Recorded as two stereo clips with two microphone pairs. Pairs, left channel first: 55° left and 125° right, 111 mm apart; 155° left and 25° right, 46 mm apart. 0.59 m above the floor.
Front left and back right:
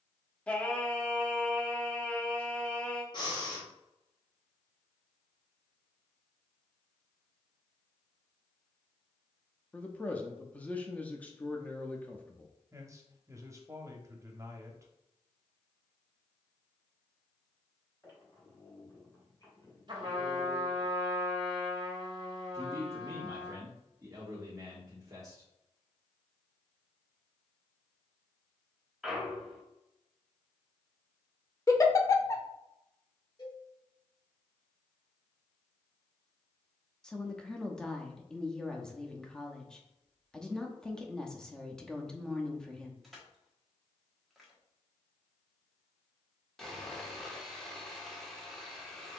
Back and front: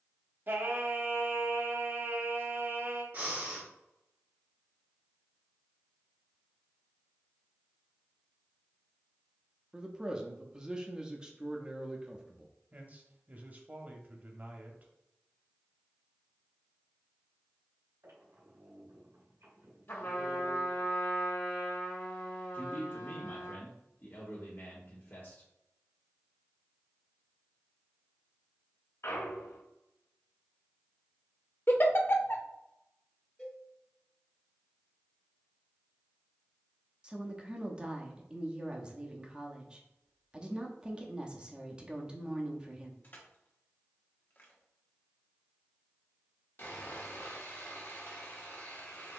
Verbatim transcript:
For the present, the position is extraordinarily comfortable. Hence, it is folly to deny it. Too deep for me, my friend, the elderly man confessed. So when the colonel died in the year I was leaving college, I did not think it necessary to go into mourning for him.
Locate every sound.
0.5 s singing: 20° right, 0.8 m
3.1 s breathing: 15° left, 1.8 m
9.7 s a man speaking: 10° left, 0.7 m
12.7 s a man speaking: 70° right, 0.9 m
18.0 s a squeak: 5° right, 2 m
19.9 s a trumpet: 175° right, 1.0 m
22.5 s a man speaking: 175° right, 1.0 m
29.0 s a clunk: 145° left, 0.8 m
31.7 s a giggle: 115° left, 0.5 m
33.4 s a cowbell: 90° left, 1.8 m
37.0 s a woman speaking: 10° right, 0.7 m
43.0 s crushing: 140° left, 1.1 m
46.6 s sawing: 140° left, 1.2 m